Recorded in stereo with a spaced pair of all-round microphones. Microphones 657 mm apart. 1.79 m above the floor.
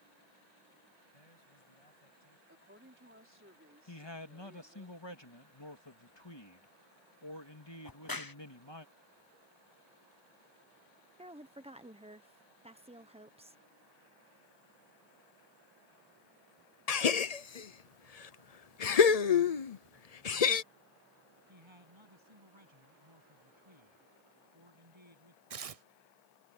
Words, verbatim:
According to our surveys, he had not a single regiment north of the Tweed, or indeed within many miles. Carol had forgotten her facile hopes.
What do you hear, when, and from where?
1.1 s a man speaking: 60° left (ahead or behind)
2.5 s a woman speaking: 20° right (ahead or behind)
3.9 s a man speaking: 40° left (ahead or behind)
7.8 s a crack: 30° left (ahead or behind)
11.2 s a woman speaking: 10° right (ahead or behind)
16.9 s a gasp: 65° left (ahead or behind)
21.5 s a man speaking: 45° right (ahead or behind)
25.5 s tearing paper: 60° right (ahead or behind)